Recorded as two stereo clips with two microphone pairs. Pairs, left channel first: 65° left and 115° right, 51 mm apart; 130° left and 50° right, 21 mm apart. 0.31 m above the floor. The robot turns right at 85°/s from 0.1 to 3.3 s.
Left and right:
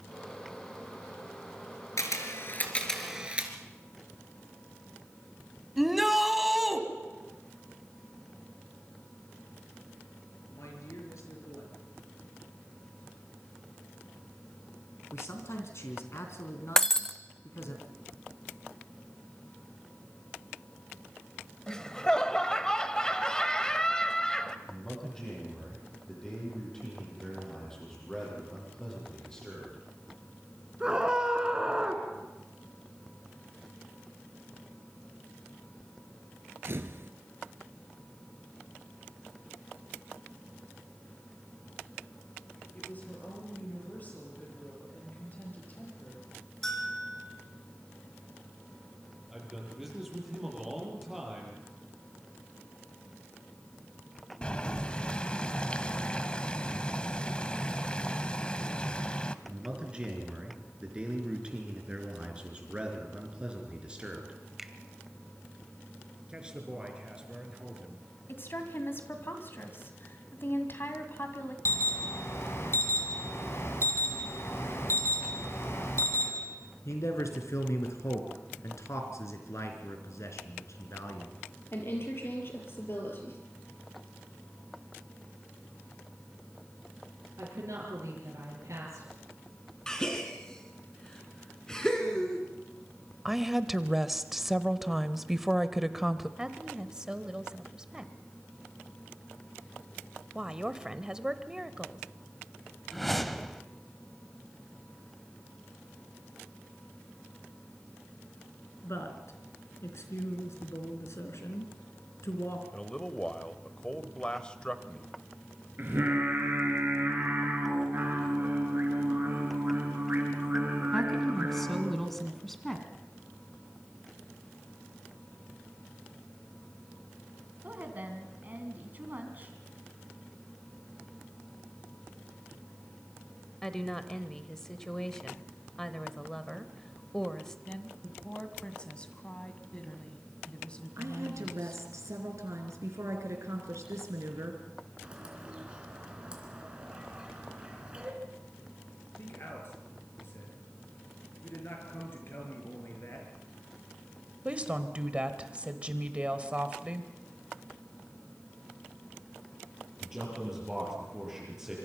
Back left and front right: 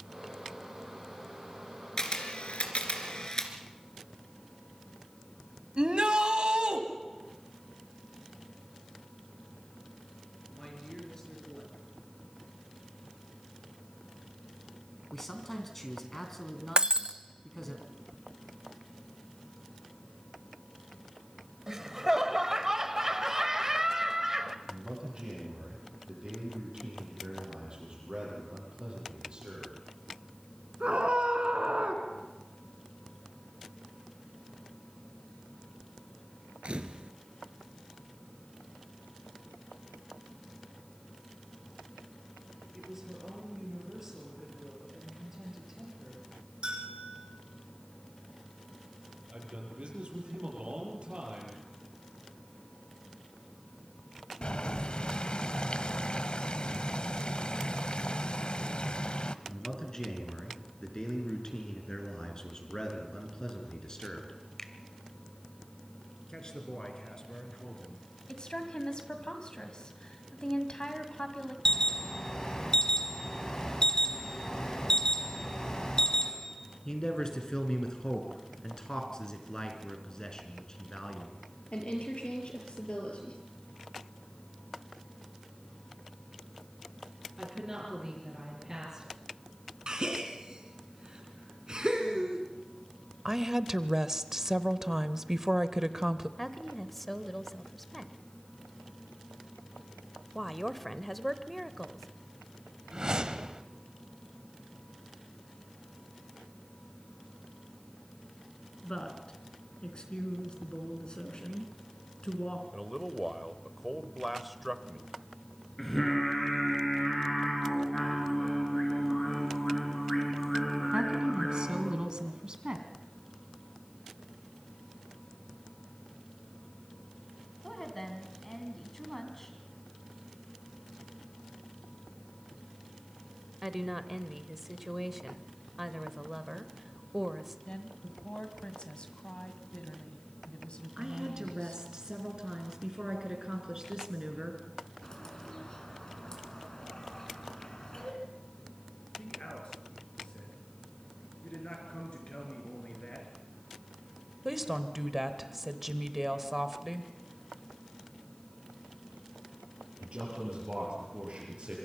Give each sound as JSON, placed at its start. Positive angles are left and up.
{"t": 2.0, "sound": "a camera shutter", "azimuth_deg": 70, "distance_m": 2.5}
{"t": 5.8, "sound": "a shout", "azimuth_deg": -25, "distance_m": 2.0}
{"t": 10.5, "sound": "a man speaking", "azimuth_deg": 65, "distance_m": 6.5}
{"t": 15.1, "sound": "a man speaking", "azimuth_deg": 55, "distance_m": 3.5}
{"t": 16.8, "sound": "breaking glass", "azimuth_deg": -10, "distance_m": 0.9}
{"t": 21.7, "sound": "laughter", "azimuth_deg": 0, "distance_m": 1.0}
{"t": 24.6, "sound": "a man speaking", "azimuth_deg": -10, "distance_m": 9.5}
{"t": 30.8, "sound": "a scream", "azimuth_deg": -40, "distance_m": 3.0}
{"t": 36.6, "sound": "a camera shutter", "azimuth_deg": -75, "distance_m": 1.0}
{"t": 42.7, "sound": "a woman speaking", "azimuth_deg": 15, "distance_m": 8.0}
{"t": 46.6, "sound": "a bell", "azimuth_deg": -10, "distance_m": 3.5}
{"t": 49.3, "sound": "a man speaking", "azimuth_deg": -25, "distance_m": 7.0}
{"t": 54.4, "sound": "boiling", "azimuth_deg": 135, "distance_m": 0.9}
{"t": 59.5, "sound": "a man speaking", "azimuth_deg": 180, "distance_m": 4.5}
{"t": 64.6, "sound": "a finger snap", "azimuth_deg": 170, "distance_m": 1.4}
{"t": 66.3, "sound": "a man speaking", "azimuth_deg": 180, "distance_m": 4.0}
{"t": 68.3, "sound": "a woman speaking", "azimuth_deg": 95, "distance_m": 2.5}
{"t": 71.7, "sound": "an alarm", "azimuth_deg": 80, "distance_m": 3.0}
{"t": 76.8, "sound": "a man speaking", "azimuth_deg": 75, "distance_m": 3.5}
{"t": 81.7, "sound": "a woman speaking", "azimuth_deg": 110, "distance_m": 6.0}
{"t": 87.4, "sound": "a woman speaking", "azimuth_deg": -115, "distance_m": 6.0}
{"t": 89.9, "sound": "a gasp", "azimuth_deg": -10, "distance_m": 3.0}
{"t": 93.2, "sound": "a woman speaking", "azimuth_deg": -40, "distance_m": 0.9}
{"t": 96.4, "sound": "a woman speaking", "azimuth_deg": -165, "distance_m": 1.1}
{"t": 100.3, "sound": "a woman speaking", "azimuth_deg": -165, "distance_m": 0.9}
{"t": 102.9, "sound": "a whoosh", "azimuth_deg": -20, "distance_m": 0.8}
{"t": 108.8, "sound": "a woman speaking", "azimuth_deg": 90, "distance_m": 3.5}
{"t": 112.7, "sound": "a man speaking", "azimuth_deg": 40, "distance_m": 1.1}
{"t": 115.8, "sound": "singing", "azimuth_deg": -160, "distance_m": 5.0}
{"t": 120.9, "sound": "a woman speaking", "azimuth_deg": -15, "distance_m": 2.0}
{"t": 127.6, "sound": "a woman speaking", "azimuth_deg": -160, "distance_m": 3.0}
{"t": 133.6, "sound": "a woman speaking", "azimuth_deg": 10, "distance_m": 1.1}
{"t": 137.7, "sound": "a woman speaking", "azimuth_deg": 135, "distance_m": 2.0}
{"t": 141.0, "sound": "a woman speaking", "azimuth_deg": -105, "distance_m": 4.0}
{"t": 145.0, "sound": "a bird", "azimuth_deg": 180, "distance_m": 3.5}
{"t": 149.2, "sound": "a man speaking", "azimuth_deg": 105, "distance_m": 6.0}
{"t": 154.4, "sound": "a woman speaking", "azimuth_deg": -115, "distance_m": 1.5}
{"t": 160.0, "sound": "a man speaking", "azimuth_deg": -30, "distance_m": 7.5}